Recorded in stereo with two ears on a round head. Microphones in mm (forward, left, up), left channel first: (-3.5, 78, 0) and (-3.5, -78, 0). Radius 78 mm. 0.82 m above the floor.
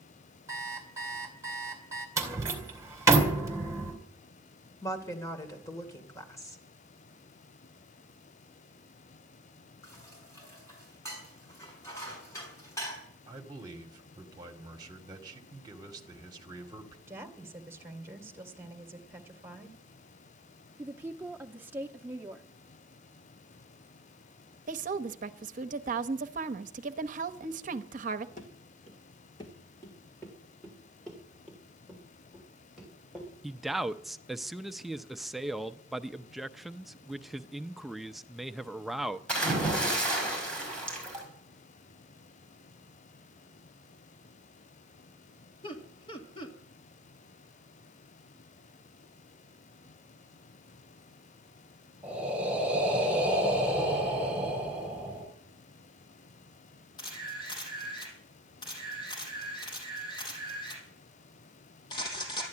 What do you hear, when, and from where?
0.5 s an alarm clock: 15° right (ahead or behind), 2 m
2.2 s a door slam: 15° right (ahead or behind), 2.5 m
4.8 s a woman speaking: 20° left (ahead or behind), 3 m
9.8 s dishes clattering: 20° left (ahead or behind), 6 m
13.3 s a man speaking: 25° right (ahead or behind), 2 m
17.1 s a woman speaking: 15° right (ahead or behind), 2.5 m
20.8 s a woman speaking: 10° right (ahead or behind), 1.2 m
24.7 s a woman speaking: 45° right (ahead or behind), 0.9 m
28.4 s running footsteps: 45° left (ahead or behind), 2.5 m; by 33.3 s 5° right (ahead or behind), 7.5 m
33.4 s a man speaking: centre (ahead or behind), 0.5 m
39.3 s a splash: 5° left (ahead or behind), 5.5 m
45.6 s laughter: 30° left (ahead or behind), 2.0 m
52.0 s breathing: 5° right (ahead or behind), 6 m
57.0 s a camera shutter: 25° left (ahead or behind), 4.5 m